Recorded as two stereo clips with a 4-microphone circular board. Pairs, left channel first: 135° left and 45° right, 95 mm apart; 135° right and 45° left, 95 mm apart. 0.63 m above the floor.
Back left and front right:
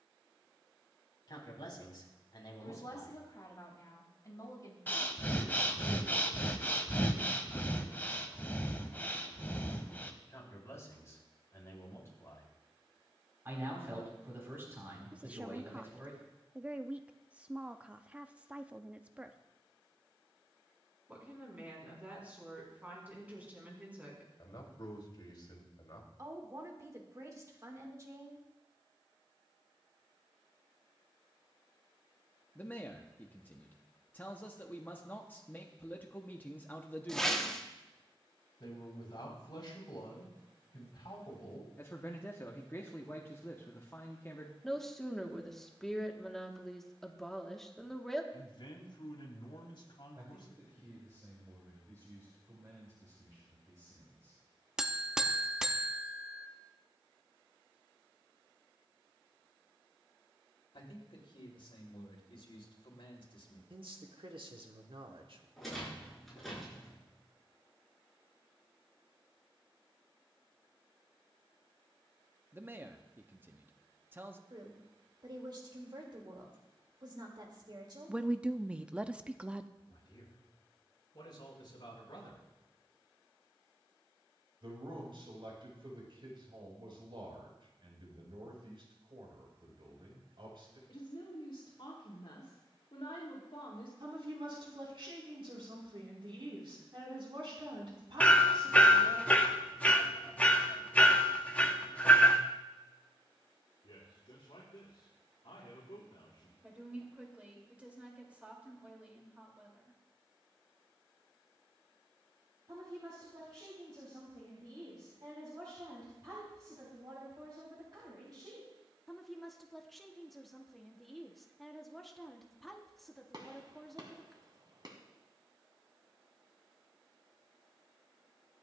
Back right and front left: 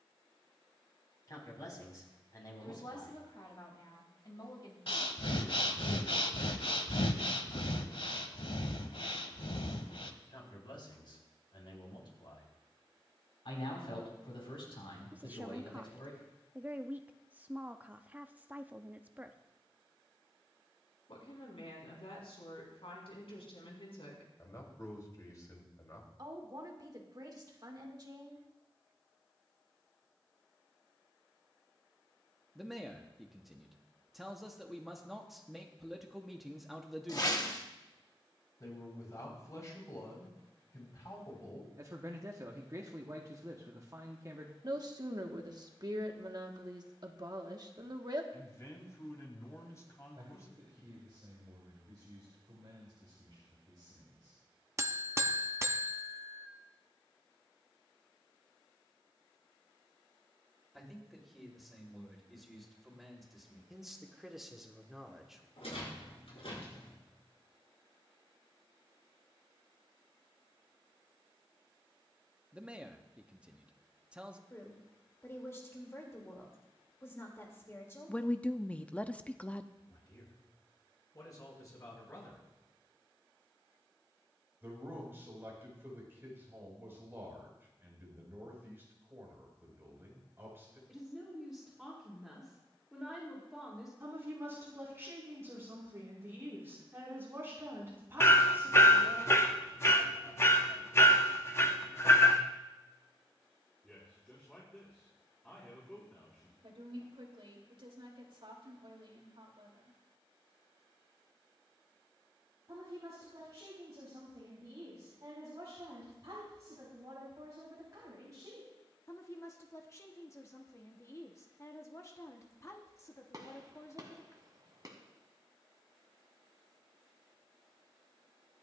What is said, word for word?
Count your blessings, and they will There's less multiply. of a crowd about now, and Mulligan feels the energy increasing. Count your blessings, and they will multiply. I now felt, for the first time, Missus the joy Sherwin of coughed, exploration. A very weak, small cough, half stifled in its birth. What can a man of that sort find to interest him in Hintook? Enough, Rose Jason, enough. Oh, won't it be the greatest fun, Emma Jane? The mayor, he continued, tells us that we must not make political meetings out of the dunes. They were without flesh and blood, impalpable. As for Benedetto, he gracefully wiped his lips with a fine cambered. No sooner were the spirit monopolies abolished than the rail. And then, through an enormous conquest. I think that here the same word is used to command the submission of his sins. I think that here the same word is used for man's dismissal. Hence the criticism of knowledge. The mayor, he continued, tells... True, but he wished to convert the world. Was not that spiritual? When we do meet, let us be glad... My dear, what is all this about her brother? The room selected for the kids' home was large, and in the northeast corner of the building, upstairs... It is no use talking thus. When I am abolished... Some of you must have left shakings or something in the eaves, and it has washed down into the pipes of the... Yes, just like this. I have a boat now, she... By doing it quickly, it does not get soft and oily in hot weather. Some of you must have left shavings or something in the eaves, and it is washed down into the pipe so that the water pours over the gutter in sheet. Some of you must have left shavings or something in the eaves, and it has washed down into the pipe so that the water pours over the...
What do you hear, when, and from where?
1.3 s a man speaking: 175° left, 3.5 m
2.6 s a woman speaking: 175° right, 4 m
4.9 s breathing: 155° right, 0.9 m
10.3 s a man speaking: 165° right, 4 m
13.4 s a man speaking: 110° right, 4 m
15.1 s a woman speaking: 5° left, 0.6 m
21.1 s a woman speaking: 120° right, 4.5 m
24.4 s a man speaking: 175° left, 3 m
26.2 s a woman speaking: 5° left, 1.8 m
32.5 s a man speaking: 130° left, 0.9 m
37.1 s a whoosh: 145° right, 1.1 m
38.6 s a man speaking: 175° left, 4.5 m
41.8 s a man speaking: 85° left, 1.0 m
44.6 s a woman speaking: 50° left, 1.3 m
48.3 s a man speaking: 170° left, 3 m
50.1 s a man speaking: 5° left, 3 m
54.8 s a buzzer: 30° left, 0.7 m
60.7 s a man speaking: 135° left, 3 m
63.7 s a man speaking: 40° right, 1.3 m
65.6 s a rattle: 140° right, 5.5 m
72.5 s a man speaking: 20° right, 0.7 m
74.5 s a woman speaking: 75° right, 2.5 m
78.1 s a woman speaking: 95° right, 0.5 m
79.8 s a man speaking: 175° left, 6 m
84.6 s a man speaking: 20° right, 4.5 m
90.9 s a woman speaking: 135° left, 2.5 m
94.0 s a woman speaking: 20° right, 5 m
98.2 s hammering: 160° right, 0.9 m
103.8 s a man speaking: 150° left, 4 m
106.6 s a woman speaking: 30° left, 2.5 m
112.7 s a woman speaking: 5° right, 4.5 m
119.1 s a woman speaking: 140° right, 1.0 m
123.3 s a gunshot: 5° right, 1.6 m